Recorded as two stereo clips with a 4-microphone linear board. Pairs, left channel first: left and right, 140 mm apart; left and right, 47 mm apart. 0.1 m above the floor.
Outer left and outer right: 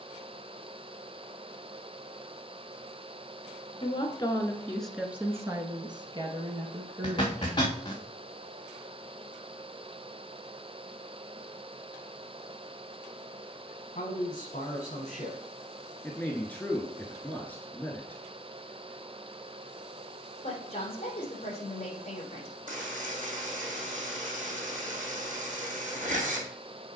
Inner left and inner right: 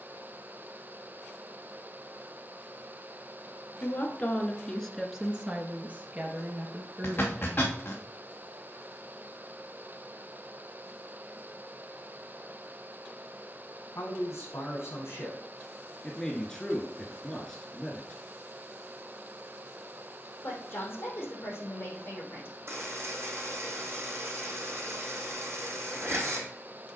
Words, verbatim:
He walked on a few steps in silence, gathering up her courage. How will the spar of some ship? It may be true. If it must, let it. But John Smith is the person who made the fingerprint.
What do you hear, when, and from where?
3.8 s a woman speaking: 40° left (ahead or behind), 1.5 m; by 7.6 s 55° right (ahead or behind), 2.5 m
7.0 s a zipper: 35° left (ahead or behind), 2.5 m
13.9 s a man speaking: 60° left (ahead or behind), 4.5 m
16.0 s a man speaking: 10° left (ahead or behind), 1.4 m
20.4 s a woman speaking: 45° left (ahead or behind), 4 m
22.7 s a buzzer: 65° right (ahead or behind), 2.5 m